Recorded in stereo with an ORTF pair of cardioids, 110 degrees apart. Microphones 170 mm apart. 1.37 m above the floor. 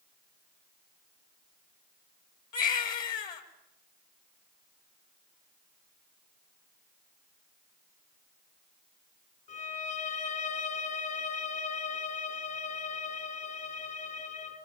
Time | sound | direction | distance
2.5 | a baby crying | 60° left | 5 m
9.5 | a violin | 45° left | 6 m